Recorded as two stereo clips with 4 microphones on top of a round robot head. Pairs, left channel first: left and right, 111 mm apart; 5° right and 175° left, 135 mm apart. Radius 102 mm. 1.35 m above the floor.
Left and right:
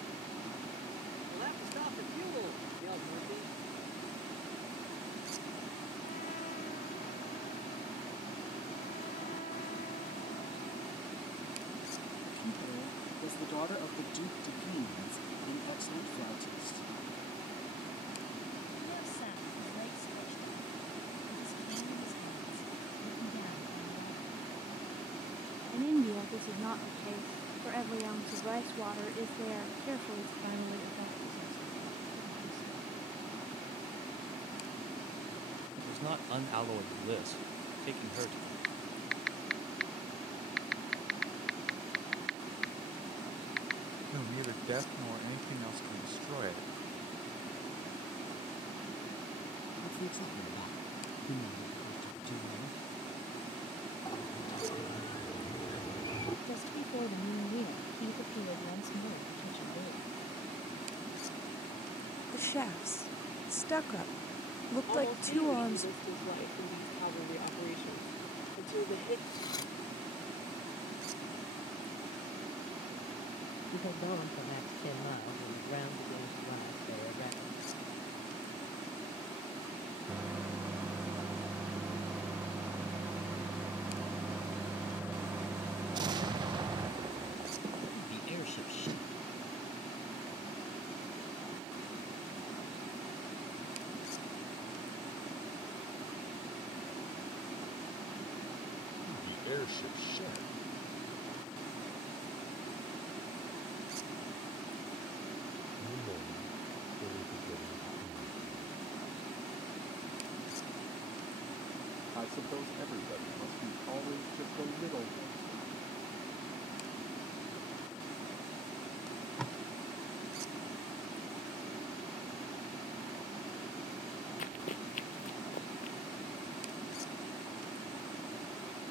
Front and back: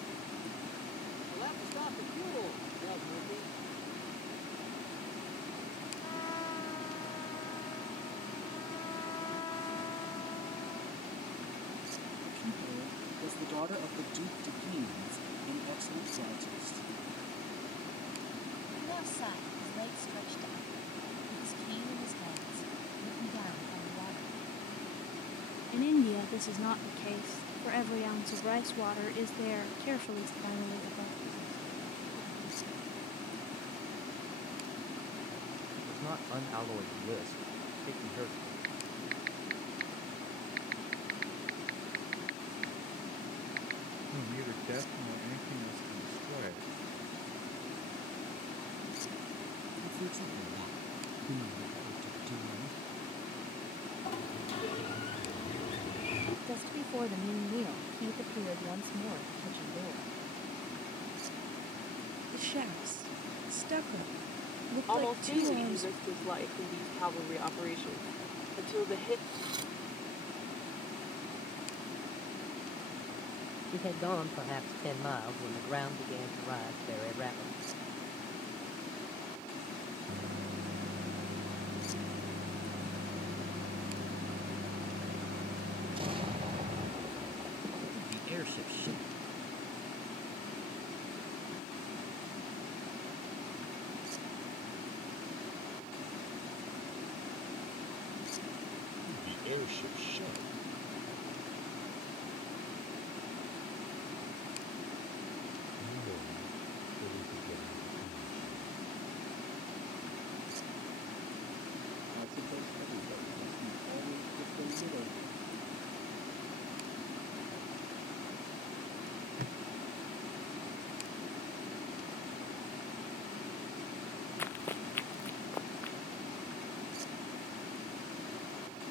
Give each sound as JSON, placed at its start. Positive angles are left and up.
{"t": 1.3, "sound": "a man speaking", "azimuth_deg": -60}
{"t": 6.0, "sound": "a trumpet", "azimuth_deg": 55}
{"t": 12.2, "sound": "a man speaking", "azimuth_deg": 130}
{"t": 18.8, "sound": "a woman speaking", "azimuth_deg": 55}
{"t": 25.7, "sound": "a woman speaking", "azimuth_deg": -15}
{"t": 30.4, "sound": "a woman speaking", "azimuth_deg": -55}
{"t": 35.8, "sound": "a man speaking", "azimuth_deg": -110}
{"t": 38.6, "sound": "typing on a keyboard", "azimuth_deg": 175}
{"t": 44.1, "sound": "a man speaking", "azimuth_deg": -140}
{"t": 49.8, "sound": "a man speaking", "azimuth_deg": 130}
{"t": 54.0, "sound": "a sliding door", "azimuth_deg": 25}
{"t": 56.5, "sound": "a woman speaking", "azimuth_deg": 100}
{"t": 62.3, "sound": "a woman speaking", "azimuth_deg": 160}
{"t": 64.9, "sound": "a woman speaking", "azimuth_deg": 80}
{"t": 69.3, "sound": "cutlery clinking", "azimuth_deg": 130}
{"t": 73.7, "sound": "a man speaking", "azimuth_deg": 80}
{"t": 80.1, "sound": "a microwave", "azimuth_deg": -165}
{"t": 85.9, "sound": "an explosion", "azimuth_deg": -125}
{"t": 87.9, "sound": "a man speaking", "azimuth_deg": 105}
{"t": 99.0, "sound": "a man speaking", "azimuth_deg": 135}
{"t": 105.8, "sound": "a man speaking", "azimuth_deg": 5}
{"t": 112.2, "sound": "a man speaking", "azimuth_deg": -155}
{"t": 119.1, "sound": "tape being pulled", "azimuth_deg": 175}
{"t": 124.4, "sound": "running footsteps", "azimuth_deg": 70}